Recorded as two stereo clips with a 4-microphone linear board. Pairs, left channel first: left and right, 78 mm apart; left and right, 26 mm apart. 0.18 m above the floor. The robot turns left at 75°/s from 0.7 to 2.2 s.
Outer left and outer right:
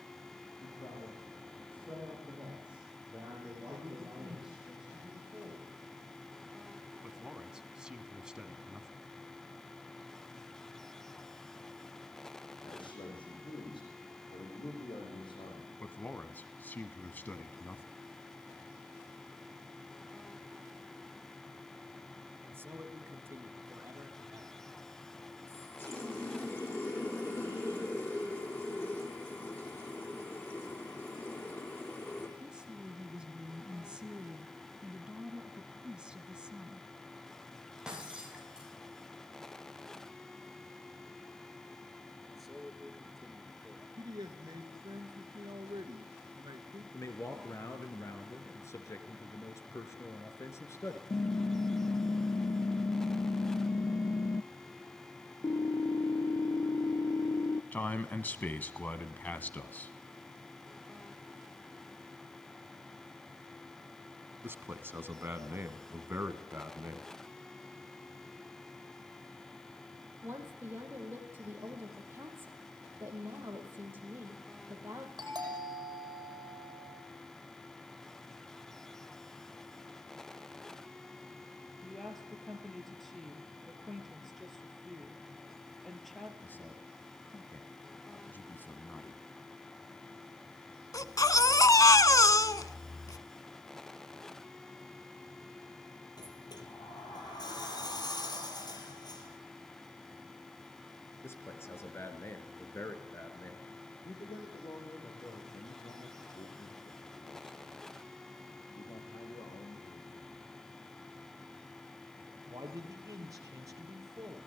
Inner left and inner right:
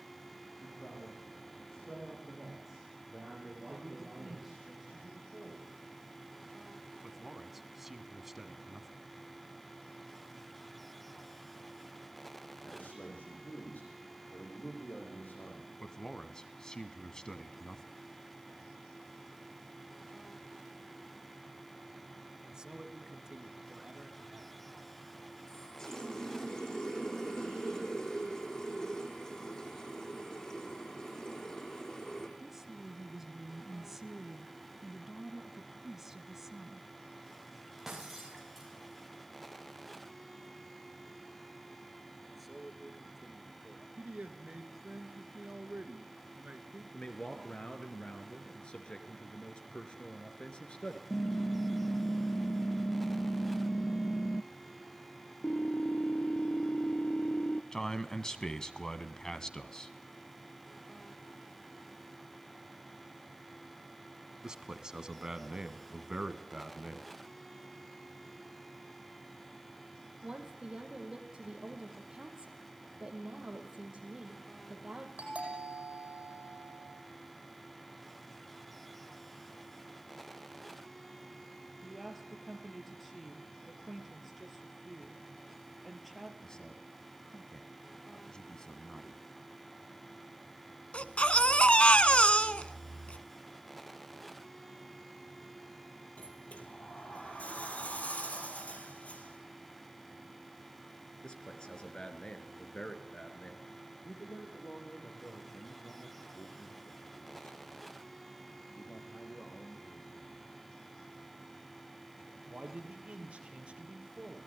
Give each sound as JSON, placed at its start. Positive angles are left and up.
{"t": 0.6, "sound": "a man speaking", "azimuth_deg": 100, "distance_m": 8.5}
{"t": 3.5, "sound": "a man speaking", "side_deg": -5, "distance_m": 8.0}
{"t": 7.0, "sound": "a man speaking", "side_deg": -10, "distance_m": 1.5}
{"t": 12.6, "sound": "a man speaking", "side_deg": 80, "distance_m": 9.5}
{"t": 15.8, "sound": "a man speaking", "side_deg": 25, "distance_m": 1.0}
{"t": 22.4, "sound": "a man speaking", "side_deg": -30, "distance_m": 1.4}
{"t": 25.5, "sound": "a running tap", "side_deg": 25, "distance_m": 6.5}
{"t": 32.4, "sound": "a woman speaking", "side_deg": -10, "distance_m": 1.0}
{"t": 37.8, "sound": "breaking glass", "side_deg": -10, "distance_m": 7.0}
{"t": 42.2, "sound": "a man speaking", "side_deg": 0, "distance_m": 3.0}
{"t": 44.0, "sound": "a man speaking", "side_deg": -60, "distance_m": 2.5}
{"t": 46.9, "sound": "a man speaking", "side_deg": 35, "distance_m": 2.5}
{"t": 51.1, "sound": "typing on a keyboard", "side_deg": 50, "distance_m": 0.6}
{"t": 57.7, "sound": "a man speaking", "side_deg": 20, "distance_m": 1.1}
{"t": 64.4, "sound": "a man speaking", "side_deg": -30, "distance_m": 1.2}
{"t": 70.2, "sound": "a woman speaking", "side_deg": -30, "distance_m": 5.5}
{"t": 75.2, "sound": "a doorbell", "side_deg": -55, "distance_m": 7.5}
{"t": 81.8, "sound": "a woman speaking", "side_deg": 0, "distance_m": 3.5}
{"t": 86.4, "sound": "a man speaking", "side_deg": 25, "distance_m": 1.6}
{"t": 90.9, "sound": "a baby crying", "side_deg": 45, "distance_m": 1.0}
{"t": 96.2, "sound": "a sliding door", "side_deg": 55, "distance_m": 3.5}
{"t": 101.2, "sound": "a man speaking", "side_deg": 30, "distance_m": 3.0}
{"t": 104.0, "sound": "a man speaking", "side_deg": 60, "distance_m": 5.5}
{"t": 105.5, "sound": "a man speaking", "side_deg": 75, "distance_m": 4.5}
{"t": 112.5, "sound": "a man speaking", "side_deg": -40, "distance_m": 5.0}